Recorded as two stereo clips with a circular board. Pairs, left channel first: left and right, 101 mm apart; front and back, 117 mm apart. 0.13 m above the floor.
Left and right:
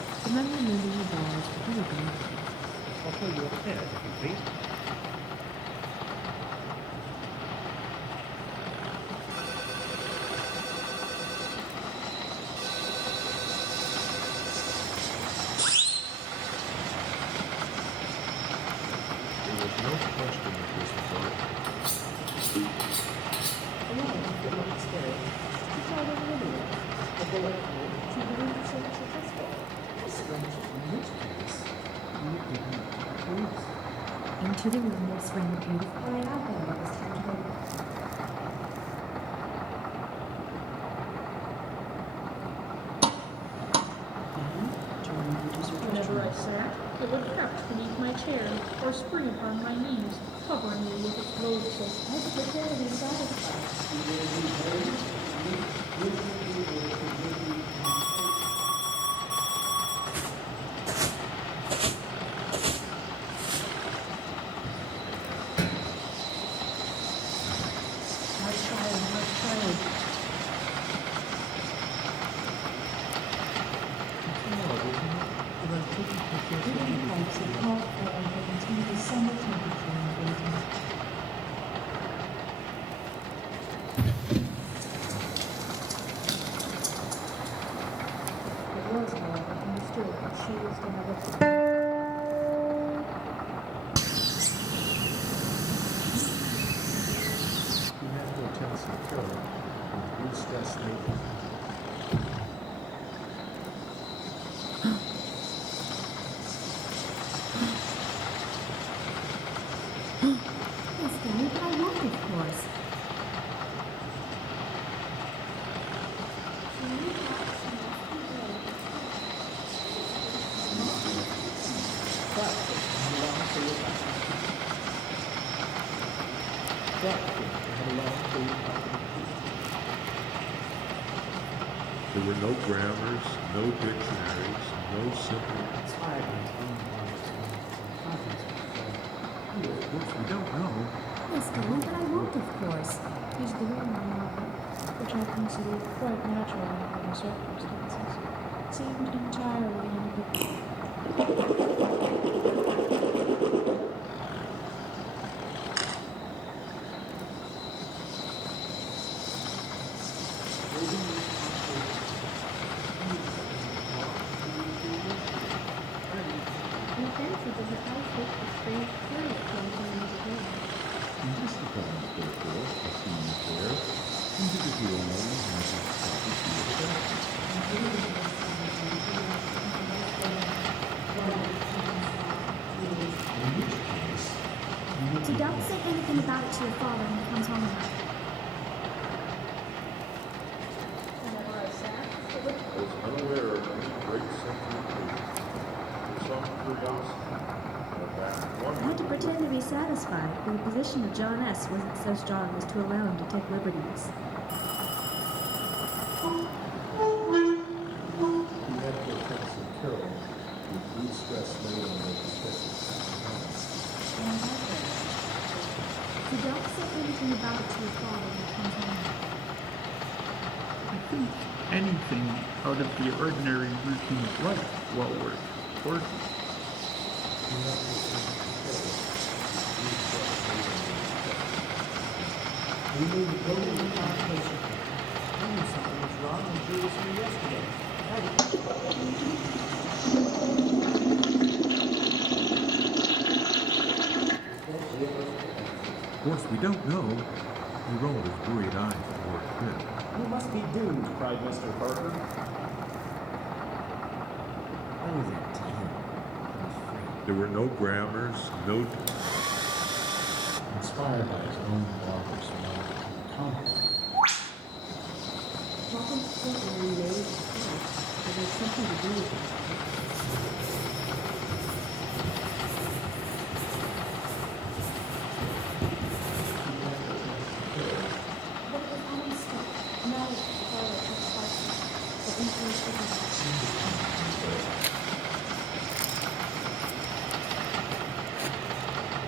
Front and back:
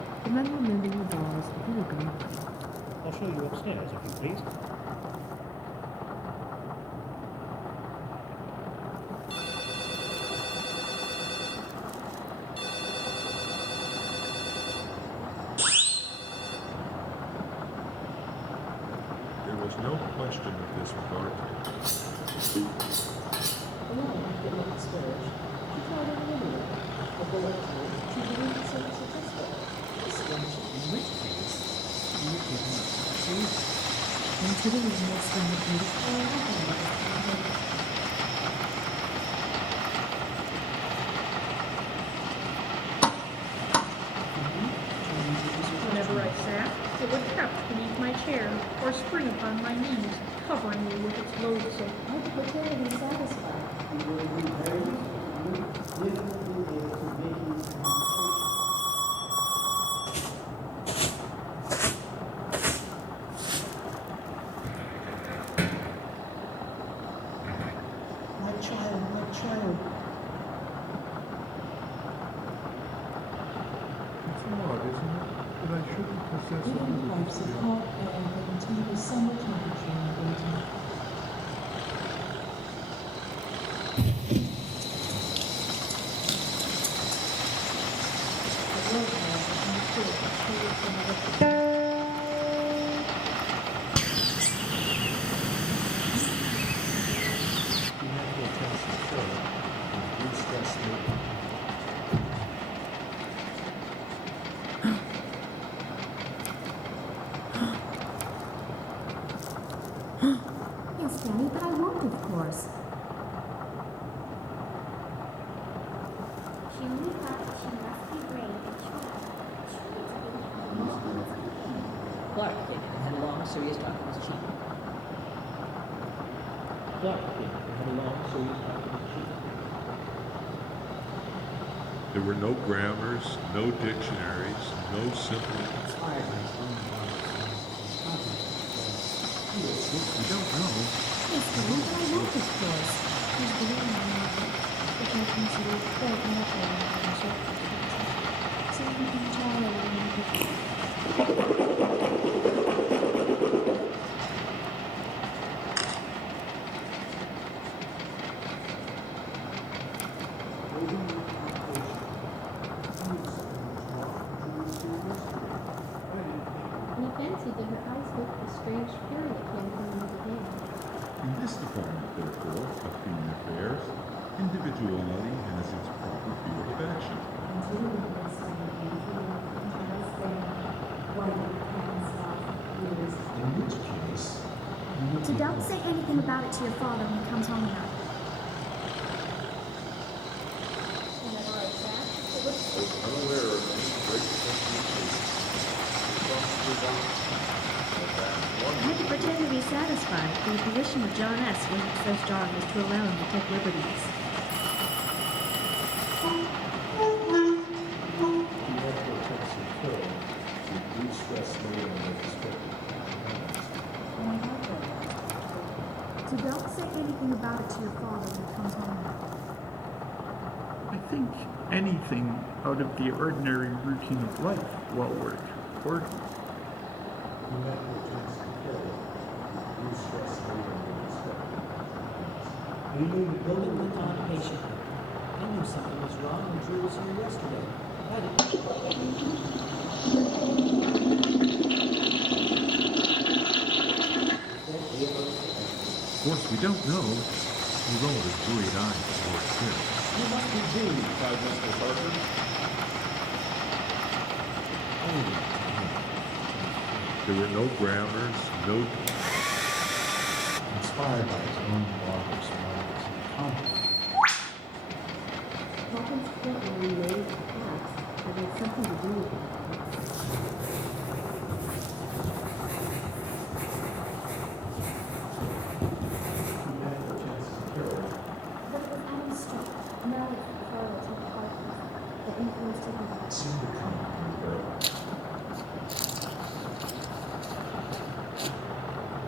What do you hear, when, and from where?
0.2 s a woman speaking: 40° left, 1.2 m
3.0 s a man speaking: 10° right, 2.5 m
9.3 s a ringtone: 30° right, 3 m
15.6 s a siren: 120° left, 2 m
19.4 s a man speaking: 50° right, 1.7 m
21.6 s cutlery clinking: 120° left, 2.5 m
23.9 s a woman speaking: 30° right, 7.5 m
30.7 s a man speaking: 90° right, 2 m
34.4 s a woman speaking: 150° right, 1.7 m
36.0 s a woman speaking: 175° right, 8.5 m
43.0 s tapping: 80° right, 1.2 m
44.4 s a woman speaking: 5° left, 4 m
45.8 s a woman speaking: 105° right, 2 m
52.0 s a woman speaking: 145° left, 8.5 m
53.9 s a man speaking: 125° right, 5.5 m
57.8 s an alarm: 135° right, 9 m
60.1 s footsteps: 15° right, 3.5 m; by 63.7 s 135° right, 3 m
64.6 s a cupboard door: 115° left, 2.5 m
68.4 s a man speaking: 5° left, 5 m
74.3 s a man speaking: 115° left, 1.9 m
76.7 s a woman speaking: 25° right, 4.5 m
84.0 s running footsteps: 165° left, 0.6 m; by 88.6 s 135° right, 5 m
88.7 s a woman speaking: 40° right, 2.5 m
91.4 s a guitar: 175° right, 2.5 m
94.0 s a bird: 75° right, 0.5 m
98.0 s a man speaking: 55° left, 2.5 m
101.1 s a thud: 165° left, 1.4 m
104.8 s a gasp: 70° right, 0.9 m
111.0 s a woman speaking: 135° right, 1.7 m
116.7 s a woman speaking: 105° right, 3.5 m
120.7 s a man speaking: 150° left, 9.5 m
122.4 s a man speaking: 55° right, 2.5 m
127.0 s a man speaking: 165° left, 2.5 m
132.1 s a man speaking: 95° right, 1.7 m
135.8 s a man speaking: 145° right, 5.5 m
139.9 s a man speaking: 150° left, 1.2 m
141.3 s a woman speaking: 35° right, 1.9 m
143.4 s a woman speaking: 10° left, 3 m
150.3 s a whoosh: 75° right, 3.5 m
155.8 s a camera shutter: 130° right, 2 m
160.7 s a man speaking: 15° right, 5 m
167.0 s a woman speaking: 25° left, 1.8 m
171.2 s a man speaking: 90° right, 2 m
177.4 s a woman speaking: 110° right, 9.5 m
183.3 s a man speaking: 50° left, 4 m
185.2 s a woman speaking: 55° right, 1.9 m
191.2 s a woman speaking: 140° left, 7 m
192.7 s a man speaking: 55° right, 4.5 m
198.8 s a woman speaking: 100° right, 1.6 m
204.5 s a phone ringing: 55° right, 8 m
206.2 s a squeak: 55° right, 4.5 m
208.7 s a man speaking: 25° right, 4 m
214.2 s a woman speaking: 40° left, 3.5 m
216.3 s a woman speaking: 130° right, 1.4 m
220.9 s a man speaking: 40° right, 1.1 m
227.5 s a man speaking: 35° right, 7 m
233.4 s a man speaking: 20° right, 4.5 m
238.4 s a toilet flushing: 45° left, 0.9 m
244.5 s a man speaking: 75° right, 5.5 m
246.2 s a man speaking: 65° left, 1.7 m
250.2 s a man speaking: 150° right, 4 m
255.0 s a man speaking: straight behind, 2 m
257.3 s a man speaking: 45° left, 1.4 m
259.1 s a hair dryer: 90° right, 0.8 m
260.7 s a man speaking: 85° right, 4.5 m
263.7 s a bird: 80° right, 1.2 m
265.9 s a woman speaking: 135° right, 1.8 m
269.9 s writing: 100° right, 8.5 m
276.6 s a man speaking: 145° right, 9 m
278.7 s a woman speaking: 155° left, 5.5 m
283.3 s a man speaking: 130° right, 6 m
284.8 s a zipper: 155° right, 1.0 m